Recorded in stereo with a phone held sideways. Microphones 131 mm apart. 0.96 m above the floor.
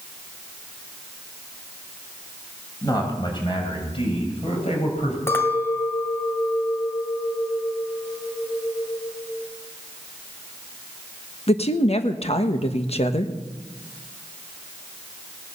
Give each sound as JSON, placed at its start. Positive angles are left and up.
{"t": 2.8, "sound": "a man speaking", "side_deg": 30, "distance_m": 6.0}
{"t": 5.3, "sound": "a clink", "side_deg": 20, "distance_m": 2.5}
{"t": 11.5, "sound": "a woman speaking", "side_deg": 50, "distance_m": 1.2}